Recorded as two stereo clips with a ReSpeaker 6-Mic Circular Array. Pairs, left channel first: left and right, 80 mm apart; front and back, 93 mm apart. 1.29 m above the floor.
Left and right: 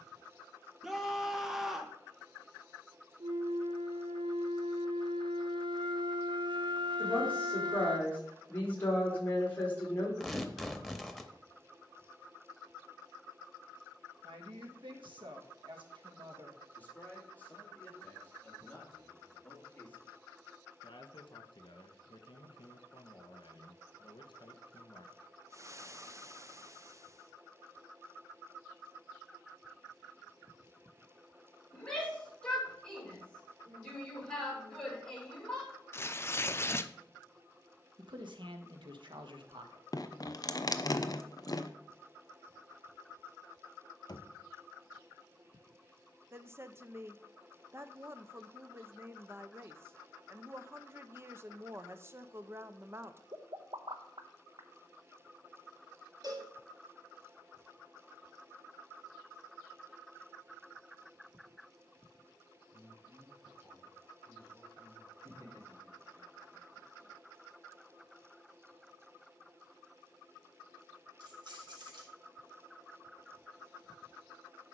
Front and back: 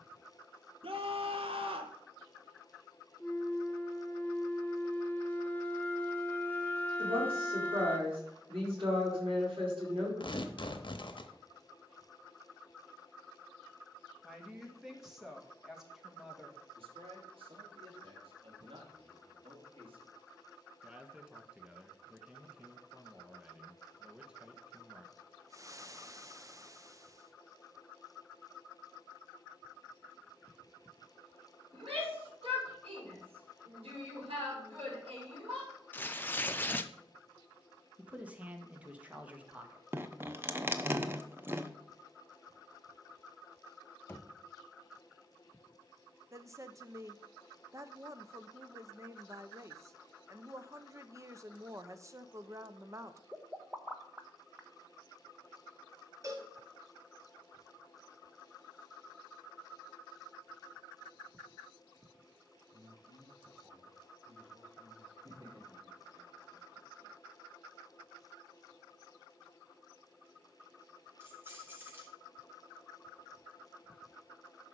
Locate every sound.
0.8 s a scream: 175° right, 1.3 m
3.2 s a flute: 70° right, 0.8 m
7.0 s a woman speaking: 155° left, 5 m
10.2 s tearing paper: straight ahead, 1.0 m
14.2 s a woman speaking: 95° right, 1.9 m
16.8 s a man speaking: 160° left, 2.5 m
20.8 s a man speaking: 100° left, 1.6 m
25.5 s frying: 130° right, 0.6 m
31.7 s a shout: 170° left, 5.5 m
35.9 s tearing paper: 55° left, 0.5 m
38.0 s a man speaking: 105° right, 1.5 m
39.9 s dripping: 115° left, 0.7 m
44.1 s knocking: 65° left, 0.7 m
46.3 s a woman speaking: 135° right, 0.7 m
53.3 s a pop: 105° right, 1.0 m
56.2 s a cowbell: 125° right, 1.8 m
62.7 s a man speaking: 145° left, 4.5 m
65.2 s laughter: 135° right, 3 m
71.2 s keys jangling: 110° right, 3 m